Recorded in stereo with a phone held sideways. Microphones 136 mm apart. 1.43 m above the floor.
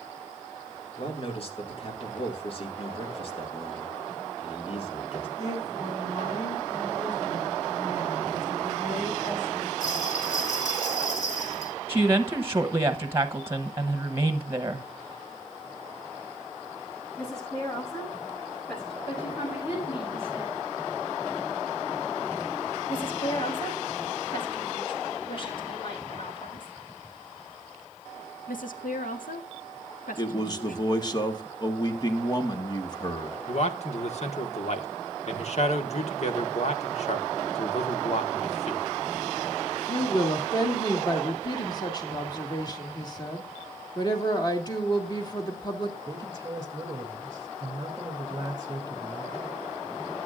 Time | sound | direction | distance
1.0 | a man speaking | 45° left (ahead or behind) | 2.5 m
5.4 | a woman speaking | 60° left (ahead or behind) | 10 m
9.8 | a bell | 60° left (ahead or behind) | 4 m
11.9 | a woman speaking | 20° right (ahead or behind) | 1.0 m
17.2 | a woman speaking | 10° left (ahead or behind) | 9 m
19.1 | a woman speaking | 40° left (ahead or behind) | 9 m
22.9 | a woman speaking | 40° left (ahead or behind) | 4 m
28.5 | a woman speaking | 85° left | 1.3 m
30.2 | a man speaking | 30° left (ahead or behind) | 1.4 m
33.5 | a man speaking | 55° left (ahead or behind) | 1.5 m
39.9 | a woman speaking | 30° left (ahead or behind) | 2.0 m
46.1 | a man speaking | 25° right (ahead or behind) | 3 m